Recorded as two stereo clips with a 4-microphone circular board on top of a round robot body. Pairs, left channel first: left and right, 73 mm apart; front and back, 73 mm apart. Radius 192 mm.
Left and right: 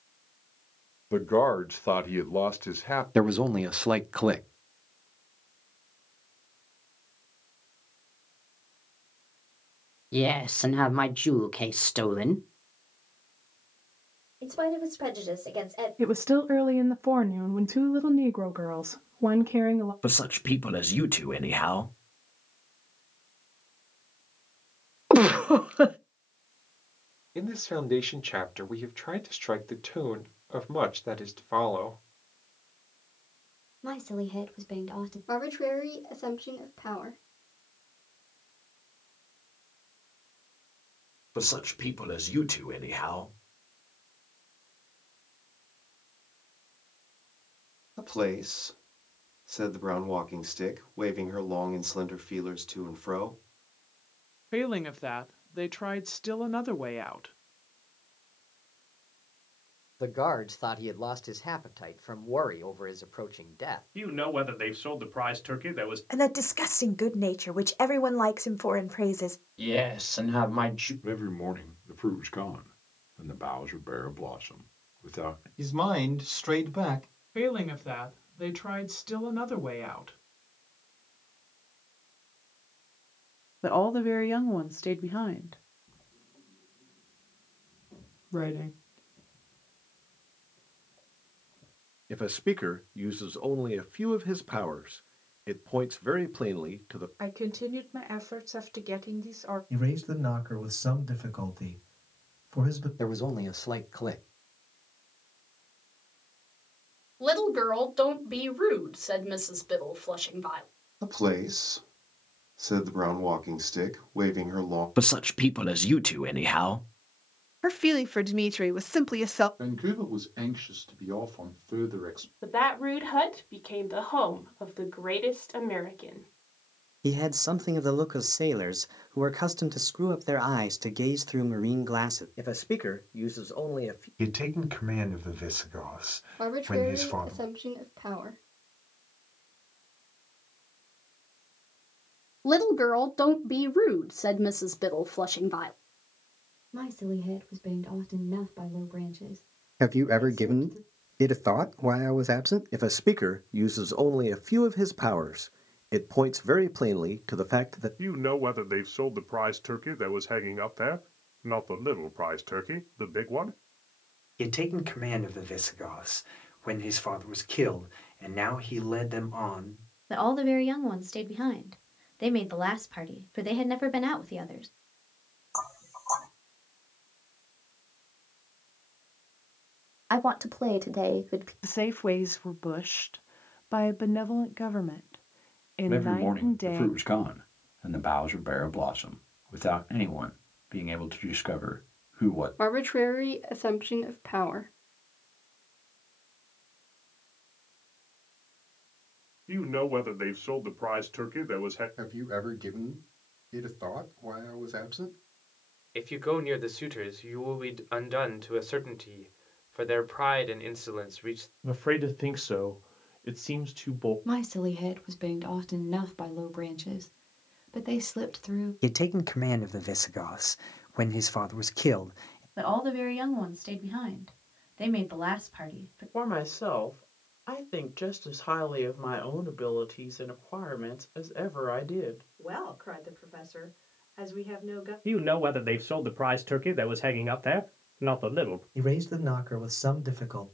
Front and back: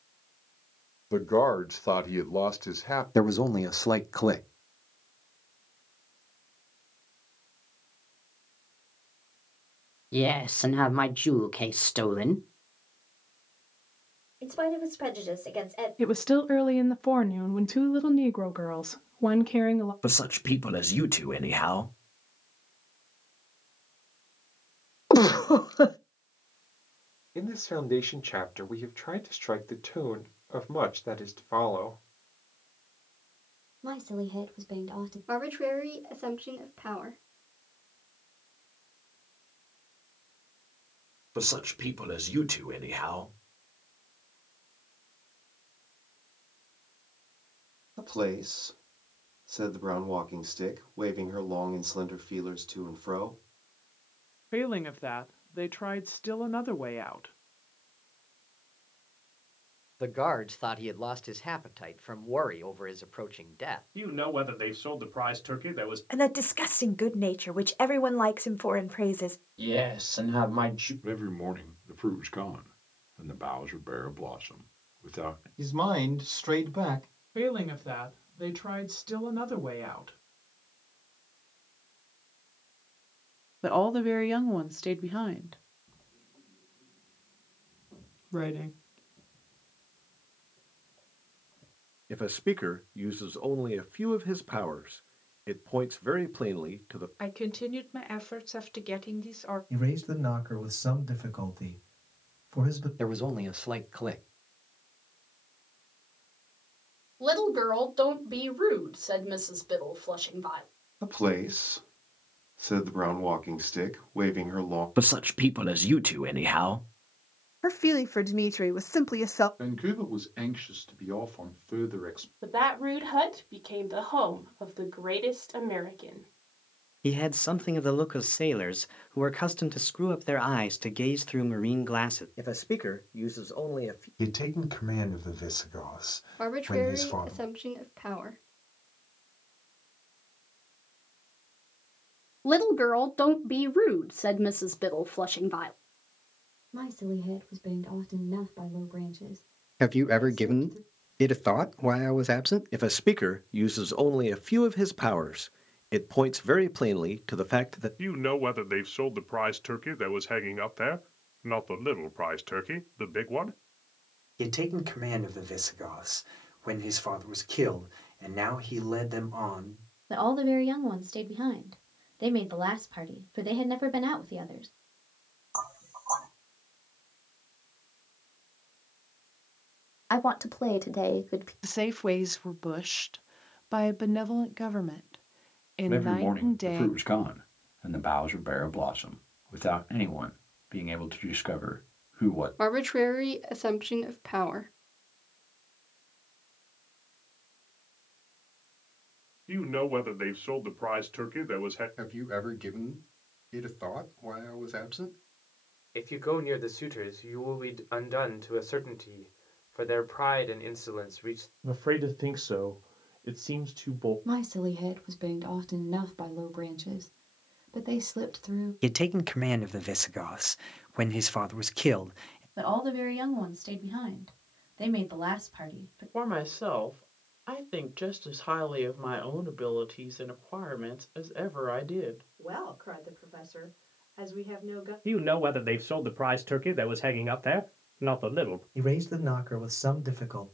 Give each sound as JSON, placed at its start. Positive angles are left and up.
{"t": 1.1, "sound": "a man speaking", "azimuth_deg": 35, "distance_m": 0.7}
{"t": 3.1, "sound": "a man speaking", "azimuth_deg": -20, "distance_m": 0.6}
{"t": 10.1, "sound": "a woman speaking", "azimuth_deg": 40, "distance_m": 0.7}
{"t": 14.4, "sound": "a woman speaking", "azimuth_deg": -105, "distance_m": 1.5}
{"t": 16.0, "sound": "a woman speaking", "azimuth_deg": -75, "distance_m": 0.8}
{"t": 20.0, "sound": "a man speaking", "azimuth_deg": 40, "distance_m": 0.9}
{"t": 25.1, "sound": "a giggle", "azimuth_deg": -20, "distance_m": 0.6}
{"t": 27.4, "sound": "a man speaking", "azimuth_deg": 15, "distance_m": 0.9}
{"t": 33.8, "sound": "a woman speaking", "azimuth_deg": 175, "distance_m": 1.6}
{"t": 35.3, "sound": "a woman speaking", "azimuth_deg": 115, "distance_m": 1.5}
{"t": 41.4, "sound": "a man speaking", "azimuth_deg": 135, "distance_m": 1.4}
{"t": 48.0, "sound": "a man speaking", "azimuth_deg": -170, "distance_m": 1.4}
{"t": 54.5, "sound": "a woman speaking", "azimuth_deg": 10, "distance_m": 0.7}
{"t": 60.0, "sound": "a man speaking", "azimuth_deg": 75, "distance_m": 0.7}
{"t": 64.0, "sound": "a man speaking", "azimuth_deg": -165, "distance_m": 1.6}
{"t": 66.1, "sound": "a woman speaking", "azimuth_deg": 55, "distance_m": 0.8}
{"t": 69.6, "sound": "a woman speaking", "azimuth_deg": 180, "distance_m": 1.7}
{"t": 71.0, "sound": "a man speaking", "azimuth_deg": 125, "distance_m": 1.1}
{"t": 75.6, "sound": "a man speaking", "azimuth_deg": -165, "distance_m": 2.0}
{"t": 77.3, "sound": "a woman speaking", "azimuth_deg": -170, "distance_m": 2.0}
{"t": 83.6, "sound": "a woman speaking", "azimuth_deg": 95, "distance_m": 0.7}
{"t": 85.9, "sound": "writing", "azimuth_deg": 90, "distance_m": 1.3}
{"t": 92.1, "sound": "a man speaking", "azimuth_deg": -140, "distance_m": 0.7}
{"t": 97.2, "sound": "a woman speaking", "azimuth_deg": -80, "distance_m": 1.2}
{"t": 99.7, "sound": "a man speaking", "azimuth_deg": -135, "distance_m": 1.6}
{"t": 103.0, "sound": "a man speaking", "azimuth_deg": 105, "distance_m": 1.0}
{"t": 107.2, "sound": "a woman speaking", "azimuth_deg": -170, "distance_m": 2.0}
{"t": 111.0, "sound": "a man speaking", "azimuth_deg": -115, "distance_m": 1.2}
{"t": 115.0, "sound": "a man speaking", "azimuth_deg": 150, "distance_m": 0.6}
{"t": 117.6, "sound": "a woman speaking", "azimuth_deg": -5, "distance_m": 0.6}
{"t": 119.6, "sound": "a man speaking", "azimuth_deg": -105, "distance_m": 1.3}
{"t": 122.4, "sound": "a woman speaking", "azimuth_deg": 160, "distance_m": 1.4}
{"t": 127.0, "sound": "a man speaking", "azimuth_deg": -70, "distance_m": 0.6}
{"t": 132.4, "sound": "a man speaking", "azimuth_deg": 45, "distance_m": 0.7}
{"t": 134.2, "sound": "a man speaking", "azimuth_deg": -15, "distance_m": 1.1}
{"t": 136.4, "sound": "a woman speaking", "azimuth_deg": -105, "distance_m": 1.1}
{"t": 142.4, "sound": "a woman speaking", "azimuth_deg": 60, "distance_m": 0.6}
{"t": 146.7, "sound": "a woman speaking", "azimuth_deg": -150, "distance_m": 1.6}
{"t": 149.8, "sound": "a man speaking", "azimuth_deg": -90, "distance_m": 0.6}
{"t": 152.7, "sound": "a man speaking", "azimuth_deg": -95, "distance_m": 0.5}
{"t": 158.0, "sound": "a man speaking", "azimuth_deg": -95, "distance_m": 0.5}
{"t": 164.4, "sound": "a man speaking", "azimuth_deg": 160, "distance_m": 1.5}
{"t": 170.1, "sound": "a woman speaking", "azimuth_deg": -175, "distance_m": 1.2}
{"t": 175.5, "sound": "knocking", "azimuth_deg": -175, "distance_m": 1.8}
{"t": 180.1, "sound": "a woman speaking", "azimuth_deg": -45, "distance_m": 0.8}
{"t": 181.6, "sound": "a woman speaking", "azimuth_deg": 90, "distance_m": 0.6}
{"t": 185.9, "sound": "a man speaking", "azimuth_deg": 50, "distance_m": 1.0}
{"t": 192.6, "sound": "a woman speaking", "azimuth_deg": 95, "distance_m": 0.9}
{"t": 199.5, "sound": "a man speaking", "azimuth_deg": -120, "distance_m": 1.5}
{"t": 202.0, "sound": "a man speaking", "azimuth_deg": -100, "distance_m": 1.8}
{"t": 205.9, "sound": "a man speaking", "azimuth_deg": -5, "distance_m": 1.2}
{"t": 211.6, "sound": "a man speaking", "azimuth_deg": -175, "distance_m": 0.7}
{"t": 214.2, "sound": "a woman speaking", "azimuth_deg": 175, "distance_m": 1.4}
{"t": 218.8, "sound": "a man speaking", "azimuth_deg": 95, "distance_m": 0.5}
{"t": 222.6, "sound": "a woman speaking", "azimuth_deg": -160, "distance_m": 1.9}
{"t": 226.1, "sound": "a woman speaking", "azimuth_deg": 120, "distance_m": 1.3}
{"t": 232.4, "sound": "a woman speaking", "azimuth_deg": -175, "distance_m": 1.7}
{"t": 235.1, "sound": "a man speaking", "azimuth_deg": -135, "distance_m": 0.7}
{"t": 238.8, "sound": "a man speaking", "azimuth_deg": -135, "distance_m": 1.4}